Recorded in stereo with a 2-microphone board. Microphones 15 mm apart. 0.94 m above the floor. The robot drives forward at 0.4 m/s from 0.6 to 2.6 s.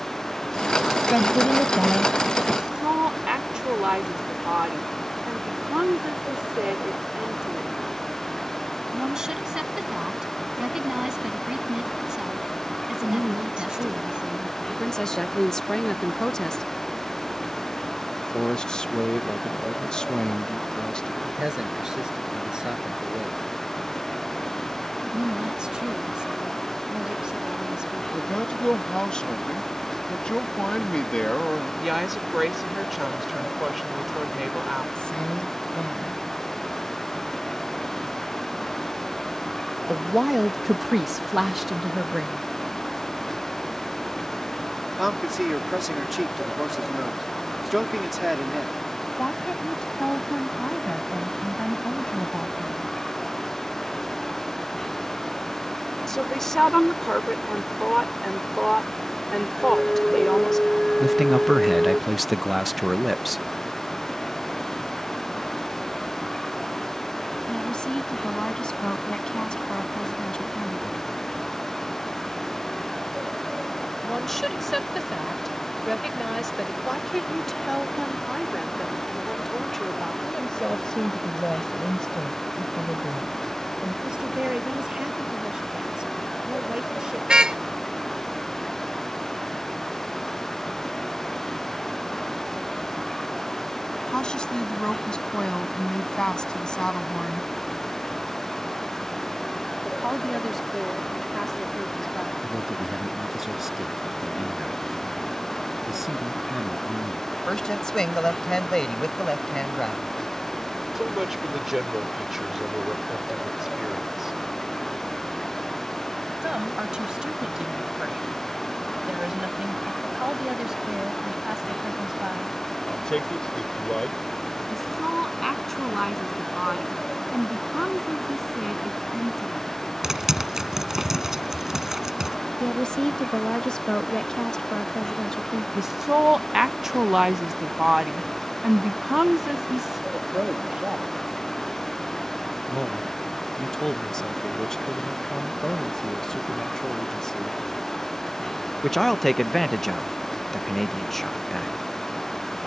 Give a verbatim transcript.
Concluding with that, small actualizes the body and becomes, as was said, its intimate member. One should accept the fact, recognize by the Greek myth itself, as inimical destiny. Princess Jacqueline sprang up in protest. The forest swayed like a velvet swain deep frosted. The peasant persisted in his soporific way. Mm, that's true, said Ralph, more whimsical than he spoke. Look out of your house, Henry, but you'll find me there, or... The eyes of Grace and her chums turned questioningly toward Mabel Allen. Send them. A wild caprice flashed into her brain. Tom could see her pressing her cheek to the horse's nose, stroking its head and neck. Why can't you tell him I read them and then told you about them? So they sat on the carpet and thought and thought and thought till they almost... Lifting up her head, I placed the glass to her lips. He had received the largest vote yet cast for a presidential candidate. One should accept the fact, recognize by the... Why can't you tell him I read them and then told you about... He himself seemed to possess an instinct for equilibrium. Mister Barry, what has happened to her? She gasped. We'll right the ship. Cautiously, the rope was coiled and made fast to the saddle horn. They called the others clear and passed their burdens by. I wrote that we had an officer escaped by email into the hall, with a single memo in the end. First head swing the left-hand lady with the left-hand round. So much for the general features of a reflective experience. Some are too stupid to be afraid. There is nothing to... They called the others clear and passed their burdens by. I'll take it if you like. The soul actualizes the body and becomes, as was said, its intimate member. He had received the largest vote yet cast for a presidential candidate. The soul actualizes the body and becomes, as he said, afraid and shot at us. Mona, you told me something which could have come only through a supernatural agency. Which I'll take advantage of, the Canadian shot back.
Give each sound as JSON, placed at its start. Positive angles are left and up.
{"t": 1.1, "sound": "a woman speaking", "side_deg": 30}
{"t": 2.5, "sound": "a woman speaking", "side_deg": -60}
{"t": 8.9, "sound": "a woman speaking", "side_deg": -45}
{"t": 13.0, "sound": "a woman speaking", "side_deg": -75}
{"t": 14.7, "sound": "a woman speaking", "side_deg": 25}
{"t": 18.2, "sound": "a man speaking", "side_deg": 45}
{"t": 21.2, "sound": "a man speaking", "side_deg": -45}
{"t": 25.1, "sound": "a woman speaking", "side_deg": -70}
{"t": 28.1, "sound": "a man speaking", "side_deg": 65}
{"t": 31.8, "sound": "a woman speaking", "side_deg": -10}
{"t": 35.0, "sound": "a woman speaking", "side_deg": 85}
{"t": 39.9, "sound": "a woman speaking", "side_deg": -15}
{"t": 45.0, "sound": "a man speaking", "side_deg": 0}
{"t": 49.2, "sound": "a woman speaking", "side_deg": 75}
{"t": 56.1, "sound": "a woman speaking", "side_deg": 20}
{"t": 59.6, "sound": "a flute", "side_deg": 65}
{"t": 61.0, "sound": "a man speaking", "side_deg": -10}
{"t": 67.5, "sound": "a woman speaking", "side_deg": 60}
{"t": 74.0, "sound": "a woman speaking", "side_deg": 20}
{"t": 76.8, "sound": "a woman speaking", "side_deg": 25}
{"t": 80.2, "sound": "a woman speaking", "side_deg": 50}
{"t": 84.0, "sound": "a woman speaking", "side_deg": -50}
{"t": 87.3, "sound": "a car horn", "side_deg": -65}
{"t": 94.1, "sound": "a woman speaking", "side_deg": 65}
{"t": 99.8, "sound": "a woman speaking", "side_deg": 20}
{"t": 102.4, "sound": "a man speaking", "side_deg": -15}
{"t": 107.5, "sound": "a woman speaking", "side_deg": 35}
{"t": 111.0, "sound": "a man speaking", "side_deg": -20}
{"t": 116.4, "sound": "a woman speaking", "side_deg": -60}
{"t": 120.0, "sound": "a woman speaking", "side_deg": -25}
{"t": 122.8, "sound": "a man speaking", "side_deg": 45}
{"t": 124.7, "sound": "a woman speaking", "side_deg": 20}
{"t": 130.0, "sound": "typing on a keyboard", "side_deg": -35}
{"t": 132.6, "sound": "a woman speaking", "side_deg": 40}
{"t": 135.8, "sound": "a woman speaking", "side_deg": -30}
{"t": 140.1, "sound": "a man speaking", "side_deg": -60}
{"t": 142.7, "sound": "a man speaking", "side_deg": 30}
{"t": 148.8, "sound": "a man speaking", "side_deg": 15}